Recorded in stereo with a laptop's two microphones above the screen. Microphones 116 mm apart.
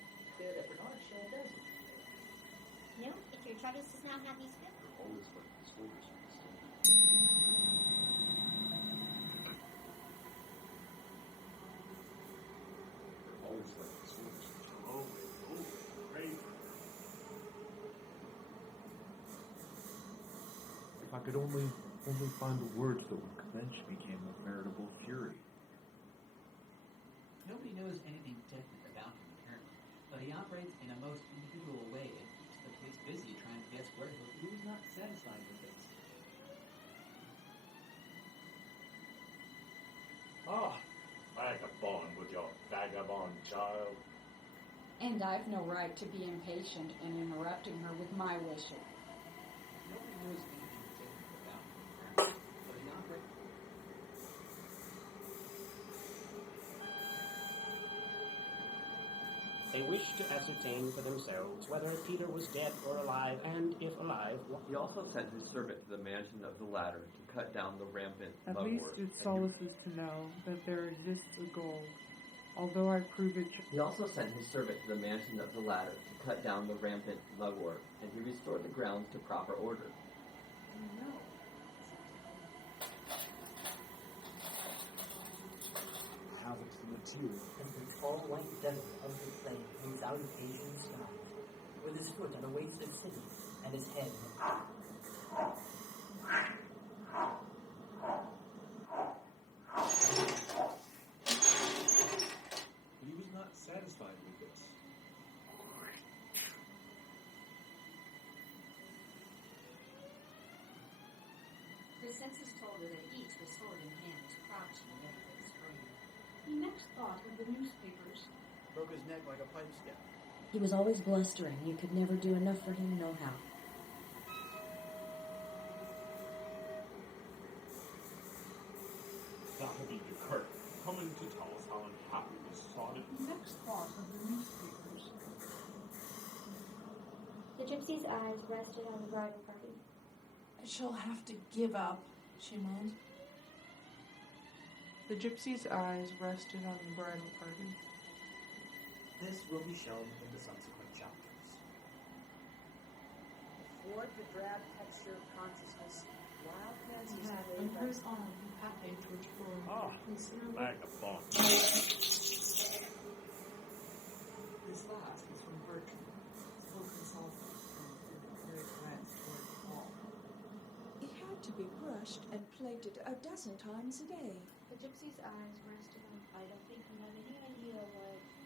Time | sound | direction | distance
0.2 | a man speaking | 70° right (ahead or behind) | 1.4 m
3.0 | a woman speaking | 70° right (ahead or behind) | 1.2 m
4.8 | a man speaking | 45° right (ahead or behind) | 1.2 m
6.8 | a chime | 40° left (ahead or behind) | 1.1 m
13.2 | a man speaking | 60° right (ahead or behind) | 1.6 m
14.6 | a man speaking | 30° right (ahead or behind) | 1.9 m
21.0 | a man speaking | 15° left (ahead or behind) | 0.6 m
23.5 | a man speaking | 15° left (ahead or behind) | 0.9 m
27.4 | a man speaking | 65° right (ahead or behind) | 2 m
34.4 | a man speaking | 70° right (ahead or behind) | 0.7 m
40.5 | a man speaking | 60° left (ahead or behind) | 1.2 m
45.0 | a woman speaking | 45° right (ahead or behind) | 1.0 m
49.9 | a man speaking | 35° right (ahead or behind) | 1.3 m
52.2 | a snare drum | 20° left (ahead or behind) | 0.8 m
56.8 | a trumpet | 60° right (ahead or behind) | 1.5 m
59.7 | a man speaking | 50° right (ahead or behind) | 0.6 m
64.7 | a man speaking | 10° left (ahead or behind) | 0.6 m
68.5 | a woman speaking | 15° left (ahead or behind) | 0.7 m
73.7 | a man speaking | 40° left (ahead or behind) | 1.0 m
80.6 | a woman speaking | 60° left (ahead or behind) | 0.7 m
82.8 | cutlery clinking | 40° right (ahead or behind) | 0.8 m
86.3 | a man speaking | 35° left (ahead or behind) | 0.7 m
87.6 | a man speaking | 20° right (ahead or behind) | 1.5 m
94.4 | a whoosh | 20° left (ahead or behind) | 1.4 m
99.8 | dishes clattering | 5° right (ahead or behind) | 1.0 m
103.0 | a man speaking | 65° left (ahead or behind) | 0.9 m
105.5 | throat clearing | 15° right (ahead or behind) | 0.5 m
112.0 | a woman speaking | 45° right (ahead or behind) | 1.9 m
116.5 | a woman speaking | 50° right (ahead or behind) | 2 m
118.8 | a man speaking | 5° right (ahead or behind) | 1.3 m
120.5 | a woman speaking | 45° left (ahead or behind) | 0.5 m
124.3 | a flute | 5° right (ahead or behind) | 0.9 m
129.6 | a man speaking | 60° right (ahead or behind) | 1.8 m
133.1 | a woman speaking | 40° left (ahead or behind) | 1.3 m
137.6 | a woman speaking | 55° right (ahead or behind) | 1.3 m
140.6 | a woman speaking | 10° left (ahead or behind) | 1.6 m
145.1 | a woman speaking | 5° right (ahead or behind) | 0.9 m
149.2 | a man speaking | 30° right (ahead or behind) | 1.2 m
153.6 | a woman speaking | 30° left (ahead or behind) | 0.8 m
157.1 | a woman speaking | 30° right (ahead or behind) | 1.6 m
159.7 | a man speaking | 15° left (ahead or behind) | 0.6 m
161.3 | a crack | 65° right (ahead or behind) | 1.1 m
164.6 | a woman speaking | 65° left (ahead or behind) | 1.5 m
171.0 | a woman speaking | centre (ahead or behind) | 0.6 m
174.7 | a woman speaking | 30° left (ahead or behind) | 1.4 m
176.3 | a woman speaking | 75° right (ahead or behind) | 1.7 m